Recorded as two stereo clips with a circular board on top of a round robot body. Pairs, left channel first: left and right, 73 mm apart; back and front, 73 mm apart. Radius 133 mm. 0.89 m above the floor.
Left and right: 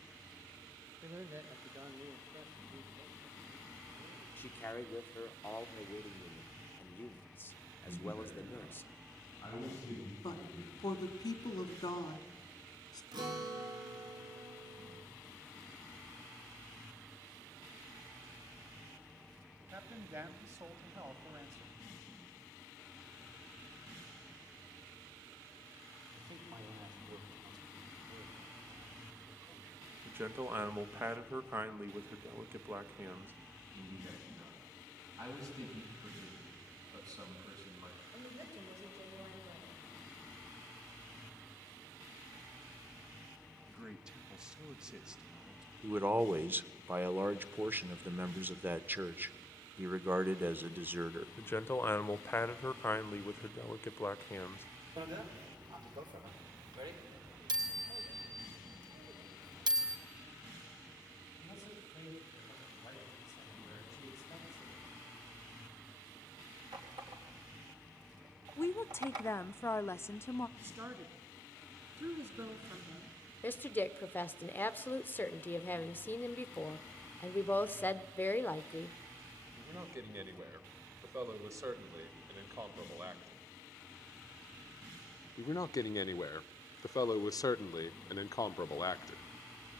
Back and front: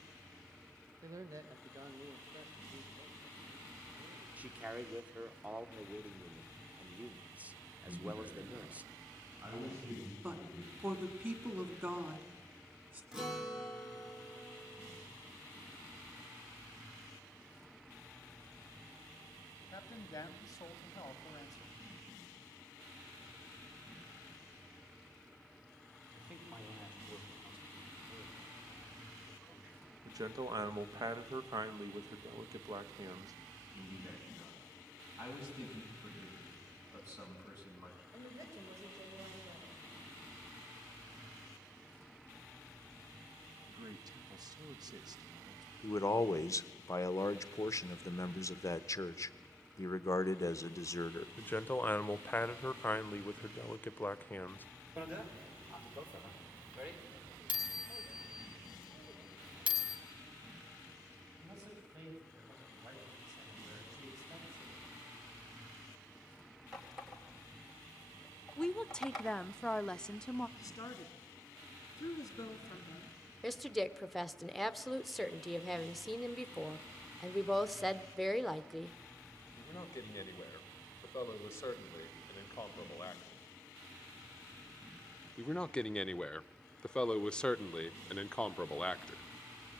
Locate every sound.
1.0 s a man speaking: 30° right, 0.8 m; by 4.3 s 50° right, 2.5 m
4.4 s a man speaking: 55° left, 1.1 m
7.8 s a man speaking: 40° left, 9.5 m
10.2 s a woman speaking: 65° left, 2.0 m
13.1 s a guitar: 80° right, 3 m
19.6 s a man speaking: 135° right, 1.9 m
26.1 s a man speaking: 70° right, 3.5 m
30.1 s a man speaking: 30° right, 1.0 m
33.7 s a man speaking: 50° right, 7.5 m
38.1 s a woman speaking: 45° right, 4.5 m
43.7 s a man speaking: 10° right, 1.4 m
45.8 s a man speaking: 145° right, 0.9 m
51.4 s a man speaking: 130° left, 0.7 m
55.0 s a bicycle bell: 70° right, 2.5 m
61.4 s a man speaking: 40° left, 7.5 m
66.7 s a running tap: 85° right, 3 m
68.6 s a woman speaking: 105° left, 0.5 m
70.6 s a woman speaking: 140° right, 2.5 m
73.4 s a woman speaking: 90° left, 0.9 m
79.6 s a man speaking: 130° right, 1.9 m
85.4 s a man speaking: 105° left, 0.5 m